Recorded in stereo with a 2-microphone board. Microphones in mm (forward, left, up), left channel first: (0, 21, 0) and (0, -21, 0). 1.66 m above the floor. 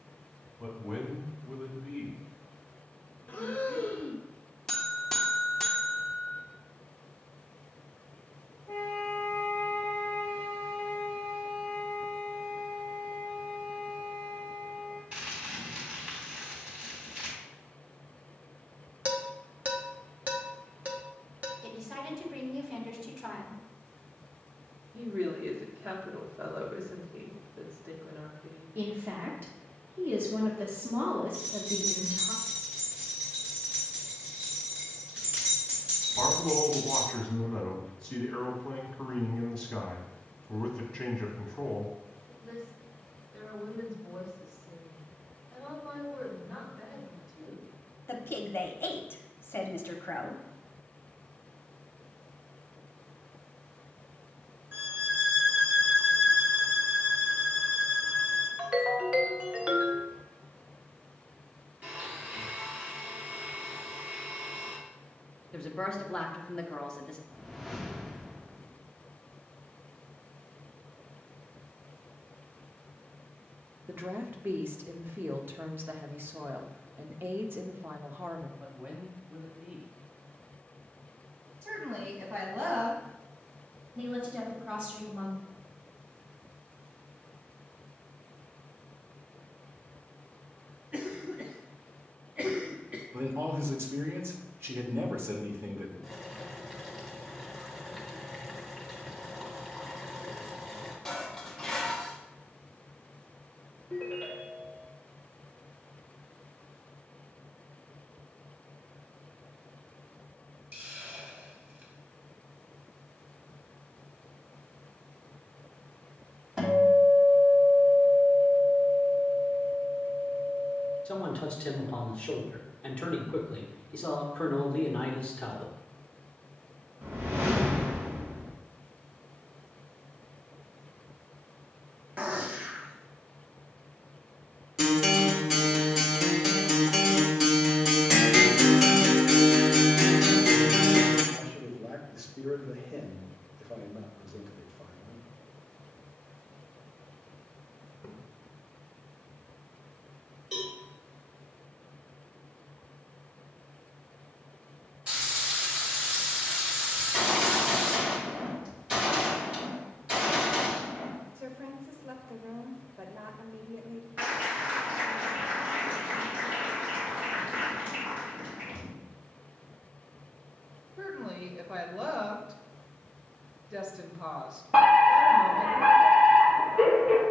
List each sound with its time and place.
0.6 s a man speaking: 10° right (ahead or behind), 2 m
3.3 s breathing: 45° left (ahead or behind), 0.5 m
4.7 s a buzzer: 10° left (ahead or behind), 0.6 m
8.7 s a flute: 65° left (ahead or behind), 1.1 m
15.1 s crumpling: 30° right (ahead or behind), 1.7 m
19.1 s dishes clattering: 35° right (ahead or behind), 0.8 m
21.6 s a woman speaking: 10° right (ahead or behind), 1.6 m
24.9 s a woman speaking: 50° right (ahead or behind), 1.0 m
28.8 s a woman speaking: 55° right (ahead or behind), 0.9 m
31.3 s keys jangling: 45° right (ahead or behind), 2 m
36.2 s a man speaking: 15° left (ahead or behind), 1.6 m
42.3 s a woman speaking: 15° right (ahead or behind), 2.0 m
48.1 s a woman speaking: 65° left (ahead or behind), 0.7 m
54.7 s a violin: 50° right (ahead or behind), 0.9 m
58.6 s a ringtone: 25° right (ahead or behind), 0.7 m
61.8 s a blender: 40° right (ahead or behind), 1.2 m
65.5 s a woman speaking: 15° left (ahead or behind), 0.9 m
67.3 s a whoosh: 5° right (ahead or behind), 0.6 m
73.9 s a woman speaking: 60° right (ahead or behind), 0.6 m
78.6 s a man speaking: 25° right (ahead or behind), 1.0 m
81.6 s a woman speaking: 85° right, 1.9 m
84.0 s a woman speaking: 35° right (ahead or behind), 2.5 m
90.9 s a cough: 30° right (ahead or behind), 0.6 m
93.1 s a man speaking: 70° right (ahead or behind), 0.8 m
96.0 s boiling: centre (ahead or behind), 1.4 m
101.0 s dishes clattering: 10° left (ahead or behind), 0.7 m
103.9 s a ringtone: 15° left (ahead or behind), 1.4 m
110.7 s a hiss: 45° right (ahead or behind), 1.9 m
116.6 s a guitar: 15° right (ahead or behind), 2 m
121.0 s a man speaking: 30° left (ahead or behind), 1.2 m
127.0 s a whoosh: 80° right, 0.9 m
132.2 s a gunshot: 35° right (ahead or behind), 0.6 m
134.8 s a guitar: 10° right (ahead or behind), 0.9 m
141.3 s a man speaking: 10° right (ahead or behind), 1.2 m
148.0 s a splash: 75° left (ahead or behind), 0.7 m
150.5 s a cowbell: 20° right (ahead or behind), 2.5 m
155.1 s frying: 30° right (ahead or behind), 2 m
156.9 s a gunshot: 30° right (ahead or behind), 2.5 m
161.3 s a woman speaking: 70° right (ahead or behind), 0.8 m
164.2 s a clap: 50° right (ahead or behind), 2.5 m
171.0 s a woman speaking: 20° right (ahead or behind), 0.9 m
174.7 s a fire alarm: 25° right (ahead or behind), 1.9 m